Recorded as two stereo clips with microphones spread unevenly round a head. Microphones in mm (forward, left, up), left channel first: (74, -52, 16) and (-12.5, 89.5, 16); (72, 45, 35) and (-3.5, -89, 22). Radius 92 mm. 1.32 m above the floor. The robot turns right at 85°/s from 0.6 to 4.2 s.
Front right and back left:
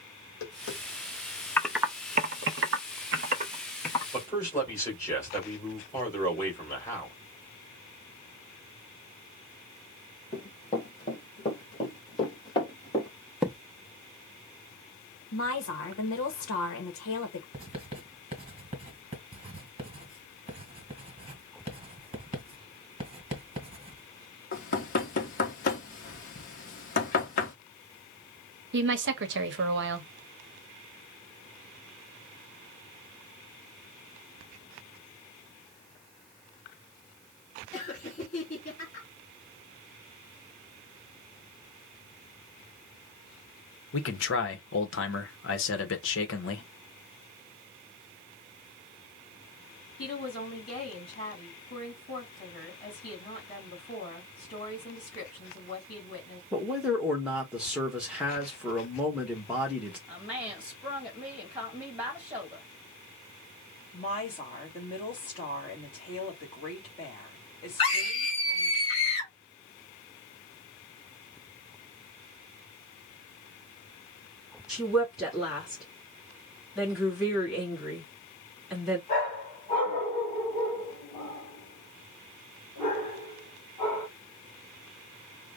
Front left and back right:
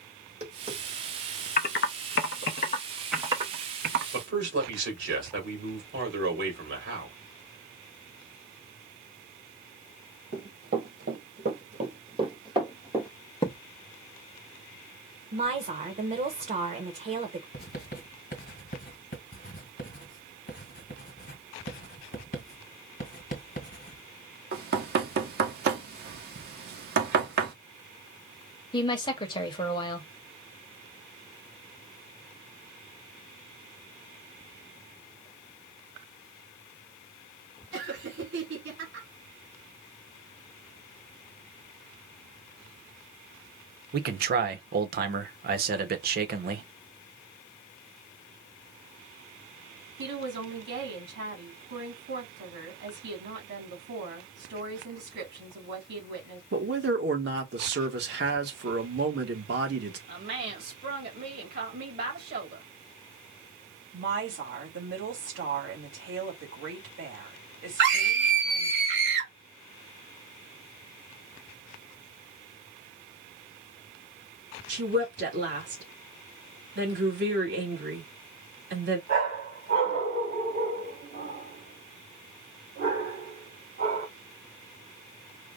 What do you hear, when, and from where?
0.2 s tapping: 70° right, 1.5 m; by 1.4 s straight ahead, 1.5 m
1.6 s typing on a keyboard: 20° left, 0.7 m; by 4.0 s 130° right, 0.7 m
4.1 s a man speaking: 140° right, 3 m; by 7.2 s 135° right, 3 m
10.3 s running footsteps: 115° right, 2 m; by 13.1 s 40° right, 1.3 m
13.4 s a thud: 45° left, 0.8 m
15.3 s a woman speaking: 80° right, 0.9 m
17.5 s writing: 75° left, 1.5 m
24.5 s knocking: 105° right, 0.9 m
28.7 s a woman speaking: 125° left, 0.8 m
37.7 s laughter: 115° right, 2 m
43.9 s a man speaking: 90° right, 0.9 m
50.0 s a woman speaking: 125° right, 3 m
56.5 s a man speaking: 155° right, 1.1 m
60.1 s a woman speaking: 155° right, 1.7 m
63.9 s a woman speaking: 125° right, 2.0 m
67.8 s a scream: 125° right, 1.9 m
74.7 s a woman speaking: 150° right, 2.5 m
79.1 s a dog barking: 130° right, 3.5 m